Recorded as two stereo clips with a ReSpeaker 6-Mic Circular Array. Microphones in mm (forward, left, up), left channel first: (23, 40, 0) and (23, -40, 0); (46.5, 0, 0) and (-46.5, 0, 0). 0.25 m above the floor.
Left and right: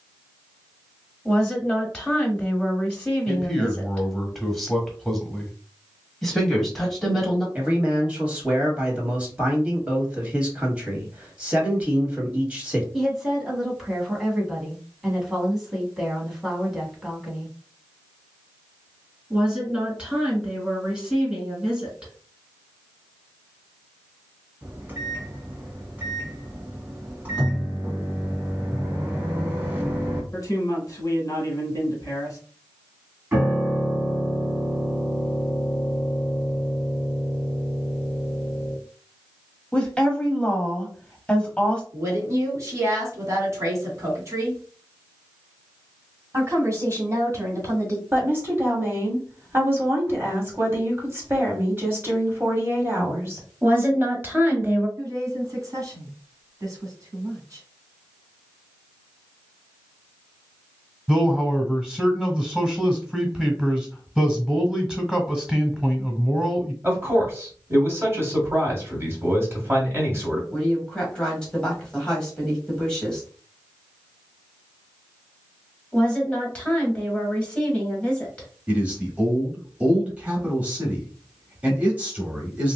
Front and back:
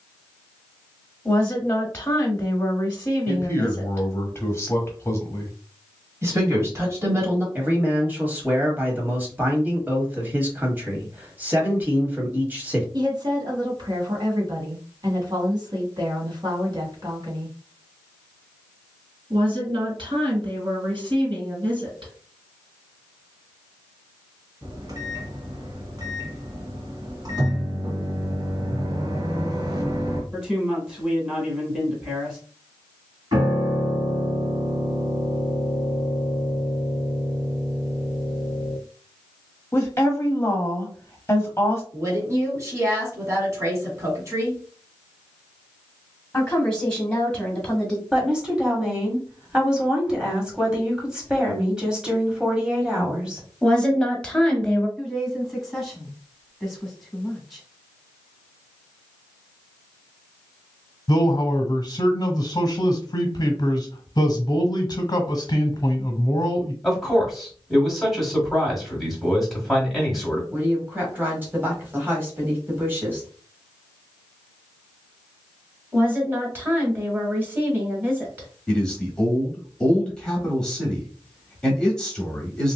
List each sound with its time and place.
1.2 s a woman speaking: 20° left, 1.1 m
3.3 s a man speaking: 5° left, 1.1 m
6.2 s a woman speaking: 175° left, 1.4 m
7.5 s a man speaking: 140° right, 1.2 m
12.9 s a woman speaking: 175° right, 1.6 m
19.3 s a woman speaking: 165° right, 2.5 m
24.6 s a microwave: 150° right, 1.3 m
30.3 s a man speaking: 115° left, 1.5 m
33.3 s a piano: 155° right, 2 m
39.7 s a woman speaking: 25° left, 1.0 m
41.9 s a woman speaking: 130° right, 1.7 m
46.3 s a woman speaking: 80° right, 1.5 m
48.1 s a woman speaking: 110° right, 1.5 m
53.6 s a woman speaking: 70° right, 1.0 m
55.0 s a woman speaking: 90° right, 1.7 m
61.1 s a man speaking: 15° right, 1.2 m
66.8 s a man speaking: 90° right, 1.4 m
70.5 s a woman speaking: 155° left, 1.5 m
75.9 s a woman speaking: 150° left, 1.5 m
78.7 s a man speaking: 65° right, 1.2 m